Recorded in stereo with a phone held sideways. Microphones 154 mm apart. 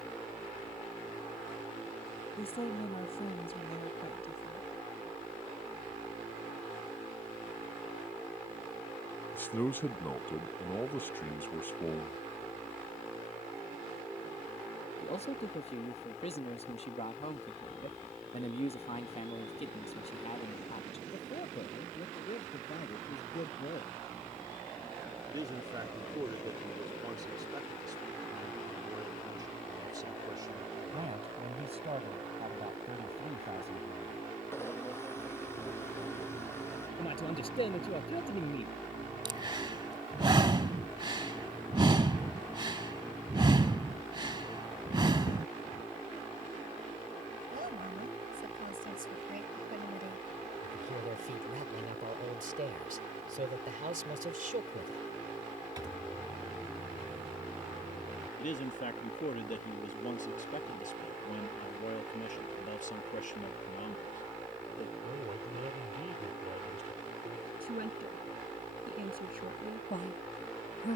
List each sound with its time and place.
2.4 s a woman speaking: 40° left (ahead or behind)
9.3 s a man speaking: 15° left (ahead or behind)
15.0 s a man speaking: 45° left (ahead or behind)
21.1 s a man speaking: 50° left (ahead or behind)
25.3 s a man speaking: 25° right (ahead or behind)
30.9 s a man speaking: 45° right (ahead or behind)
34.5 s a blender: 15° left (ahead or behind)
37.0 s a man speaking: 40° left (ahead or behind)
39.2 s breathing: 30° right (ahead or behind)
45.3 s an explosion: 85° left
47.5 s a woman speaking: 80° right
50.6 s a man speaking: 65° right (ahead or behind)
55.8 s a microwave: 25° right (ahead or behind)
58.4 s a man speaking: 60° left (ahead or behind)
65.0 s a man speaking: 50° right (ahead or behind)
67.6 s a woman speaking: 85° right
69.9 s a woman speaking: 60° left (ahead or behind)